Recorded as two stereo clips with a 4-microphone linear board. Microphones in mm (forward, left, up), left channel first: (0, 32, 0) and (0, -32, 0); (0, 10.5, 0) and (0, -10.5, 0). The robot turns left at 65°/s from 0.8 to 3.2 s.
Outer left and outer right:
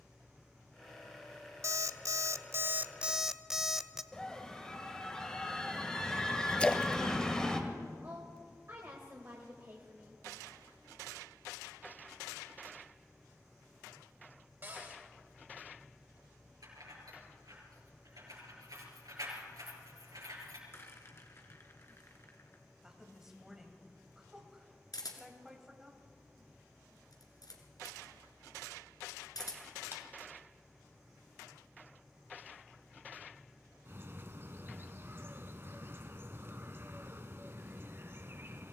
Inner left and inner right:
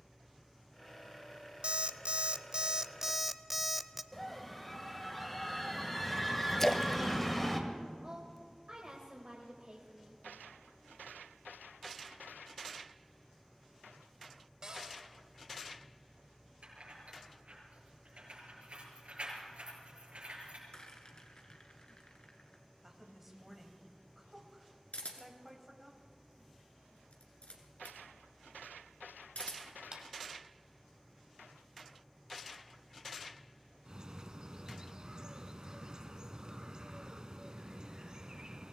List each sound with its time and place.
1.6 s an alarm clock: 65° right, 0.5 m; by 4.0 s 170° right, 0.5 m
4.1 s a scream: 10° left (ahead or behind), 2 m
6.6 s a splash: 20° left (ahead or behind), 0.5 m
8.0 s a woman speaking: 45° right (ahead or behind), 1.6 m
14.6 s a cupboard door: 35° right (ahead or behind), 2.5 m
16.6 s keys jangling: 80° right, 5.5 m
20.7 s a rattle: 45° left (ahead or behind), 1.8 m
22.8 s a woman speaking: 10° right (ahead or behind), 2.5 m
24.9 s a camera shutter: 80° left, 1.8 m
29.9 s a clap: 40° right (ahead or behind), 1.7 m
33.9 s a bird: 35° right (ahead or behind), 0.7 m